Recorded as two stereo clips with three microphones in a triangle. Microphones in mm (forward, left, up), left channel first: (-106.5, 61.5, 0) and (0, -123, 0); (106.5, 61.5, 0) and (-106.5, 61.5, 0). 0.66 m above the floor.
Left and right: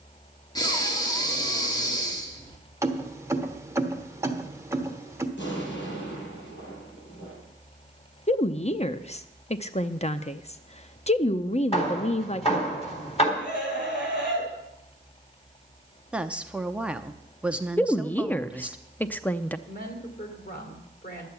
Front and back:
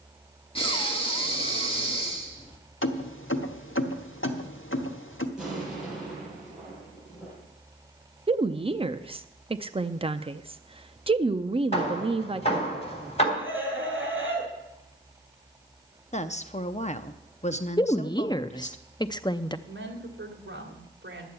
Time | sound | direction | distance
0.6 | breathing | 55° left | 1.7 m
2.8 | keys jangling | 15° left | 1.0 m
5.4 | an explosion | 95° left | 5 m
8.3 | a woman speaking | 140° left | 0.6 m
11.7 | hammering | 60° left | 3.5 m
13.4 | a scream | 165° left | 7 m
16.1 | a woman speaking | 20° left | 0.7 m
17.8 | a woman speaking | 50° left | 0.5 m
19.7 | a woman speaking | 160° left | 2.5 m